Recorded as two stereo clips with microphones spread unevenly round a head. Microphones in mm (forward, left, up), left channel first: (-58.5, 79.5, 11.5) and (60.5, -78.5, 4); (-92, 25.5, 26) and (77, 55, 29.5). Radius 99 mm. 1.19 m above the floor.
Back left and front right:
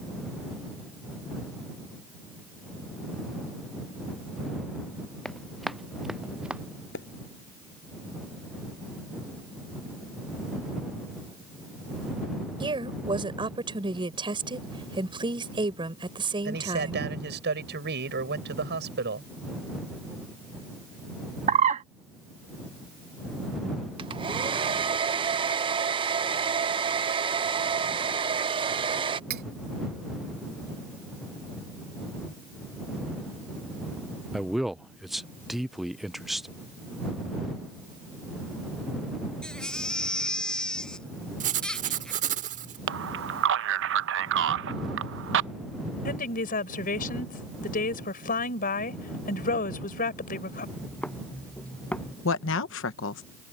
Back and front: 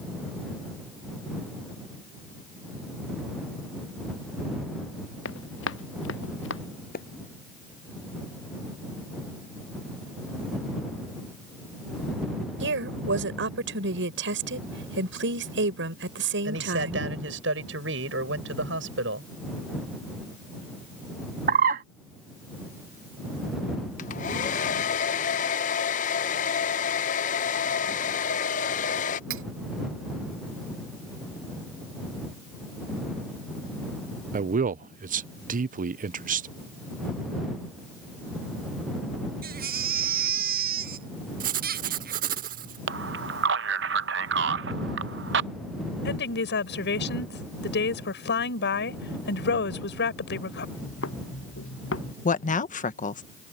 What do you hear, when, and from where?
5.2 s running footsteps: 145° right; by 6.6 s 140° right
6.9 s a splash: 155° left
12.6 s a woman speaking: 15° left
16.4 s a man speaking: 15° right
21.5 s a bird: 10° right
24.0 s a hair dryer: 120° right
29.3 s cutlery clinking: 10° right
34.3 s a man speaking: 35° left
39.4 s a baby crying: 40° left
41.4 s writing: 15° right
42.9 s a man speaking: 25° right
46.0 s a woman speaking: 175° left
50.8 s footsteps: 150° right
52.2 s a woman speaking: 150° left